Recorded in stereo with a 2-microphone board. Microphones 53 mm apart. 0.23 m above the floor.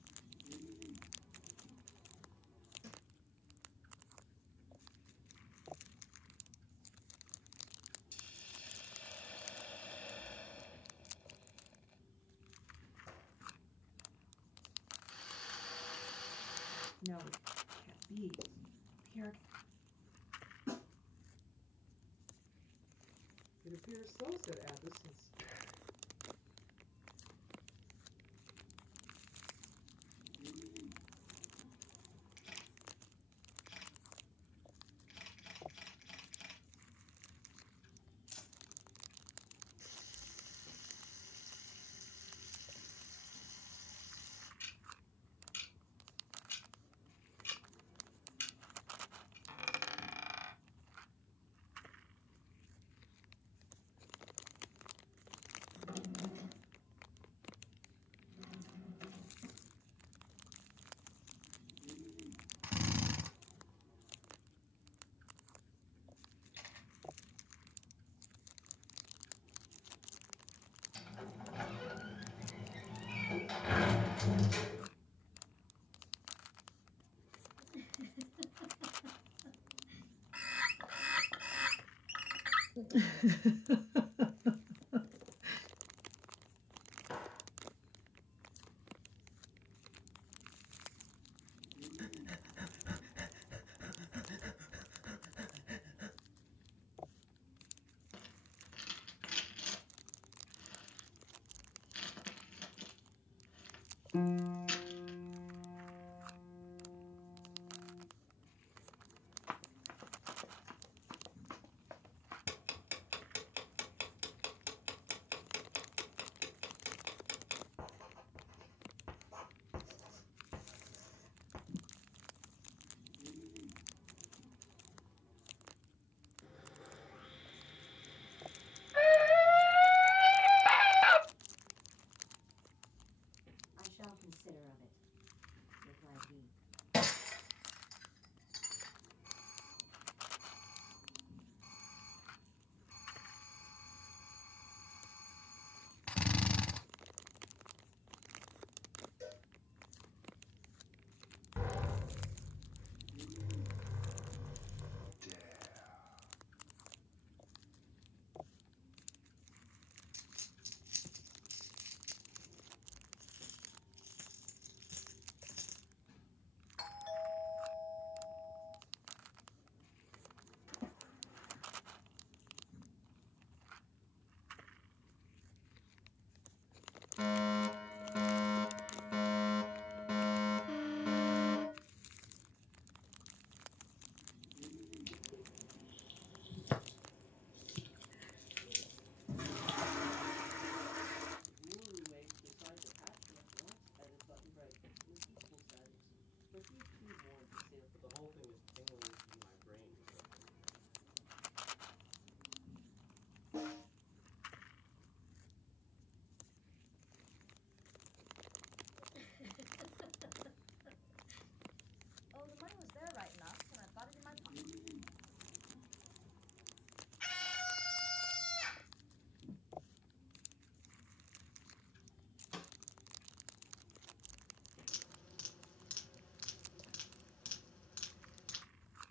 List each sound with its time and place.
2.8 s a thud: 65° right (ahead or behind), 2.5 m
8.1 s a hiss: 25° left (ahead or behind), 0.7 m
13.1 s a gunshot: 85° right, 3.5 m
15.1 s sawing: 15° left (ahead or behind), 1.9 m
17.0 s a woman speaking: 15° left (ahead or behind), 3 m
18.4 s writing: 70° right (ahead or behind), 5 m
20.7 s a snare drum: 55° right (ahead or behind), 3 m
23.6 s a woman speaking: 70° right (ahead or behind), 5 m
25.4 s whispering: 40° left (ahead or behind), 1.3 m
32.4 s a camera shutter: 15° right (ahead or behind), 3 m
38.3 s crumpling: 15° left (ahead or behind), 0.9 m
39.8 s a running tap: 65° right (ahead or behind), 2.5 m
44.6 s ticking: 40° left (ahead or behind), 2.5 m
49.5 s a dropped coin: 60° right (ahead or behind), 0.5 m
55.8 s a drawer: 65° right (ahead or behind), 1.7 m
62.6 s a drill: 40° right (ahead or behind), 0.8 m
66.5 s a camera shutter: 40° right (ahead or behind), 1.0 m
71.0 s a sliding door: 5° left (ahead or behind), 1.0 m
77.6 s a giggle: 50° right (ahead or behind), 2.5 m
80.3 s a bird: 30° right (ahead or behind), 0.9 m
82.8 s a giggle: 80° right, 1.1 m
87.1 s a clap: 5° right (ahead or behind), 2.5 m
92.0 s breathing: 30° right (ahead or behind), 0.7 m
98.1 s a rattle: 20° left (ahead or behind), 1.6 m
104.1 s a piano: 25° left (ahead or behind), 1.6 m
109.5 s running footsteps: 30° right (ahead or behind), 1.0 m; by 112.4 s 75° right (ahead or behind), 1.6 m
112.5 s ticking: 45° right (ahead or behind), 1.2 m
117.8 s writing: 75° right (ahead or behind), 5 m
121.7 s a thud: 75° right (ahead or behind), 3.5 m
126.4 s sawing: 10° right (ahead or behind), 1.0 m
128.9 s a scream: 15° left (ahead or behind), 0.9 m
133.8 s a woman speaking: 55° right (ahead or behind), 5 m
136.9 s breaking glass: 10° left (ahead or behind), 3 m
139.2 s a doorbell: 35° left (ahead or behind), 2.5 m
146.1 s a drill: 25° left (ahead or behind), 0.6 m
149.2 s a cowbell: 70° right (ahead or behind), 5 m
151.6 s a sliding door: 55° right (ahead or behind), 2.0 m
155.2 s whispering: 60° right (ahead or behind), 3 m
160.1 s a dropped coin: 55° right (ahead or behind), 0.7 m
166.8 s a doorbell: 30° right (ahead or behind), 3.5 m
170.7 s a splash: 60° right (ahead or behind), 5 m
177.2 s a fire alarm: 20° right (ahead or behind), 3.5 m
180.7 s an alarm: 15° right (ahead or behind), 2 m
185.1 s crushing: 35° left (ahead or behind), 1.1 m
189.3 s a toilet flushing: 70° right (ahead or behind), 5.5 m
191.5 s a woman speaking: 40° right (ahead or behind), 4 m
197.9 s a man speaking: 20° right (ahead or behind), 3.5 m
203.5 s a snare drum: 75° right (ahead or behind), 4 m
209.0 s a giggle: 20° left (ahead or behind), 4 m
212.3 s a woman speaking: 5° left (ahead or behind), 1.2 m
217.2 s a scream: 20° left (ahead or behind), 1.1 m
219.4 s a thud: 75° right (ahead or behind), 5 m
222.5 s a snare drum: 5° left (ahead or behind), 1.5 m
224.9 s dripping: 25° left (ahead or behind), 1.9 m